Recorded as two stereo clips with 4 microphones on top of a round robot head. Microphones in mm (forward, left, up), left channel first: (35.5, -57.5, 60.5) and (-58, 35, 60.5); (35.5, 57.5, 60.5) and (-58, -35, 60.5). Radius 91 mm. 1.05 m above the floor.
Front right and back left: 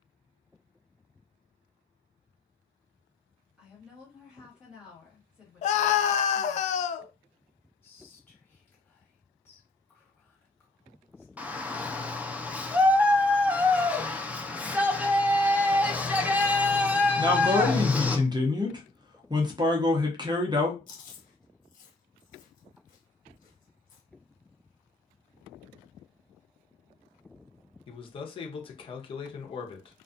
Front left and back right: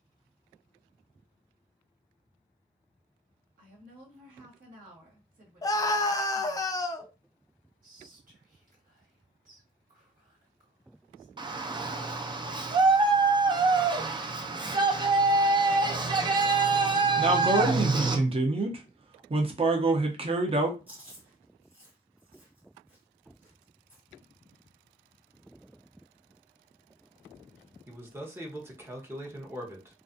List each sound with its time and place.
3.6 s a woman speaking: 140° right, 1.5 m
5.6 s a scream: 20° right, 0.5 m
7.8 s whispering: 120° right, 1.8 m
11.4 s a shout: 150° right, 0.6 m
17.2 s a man speaking: 170° right, 0.7 m
20.9 s chewing: 55° right, 1.3 m
27.9 s a man speaking: 70° right, 0.8 m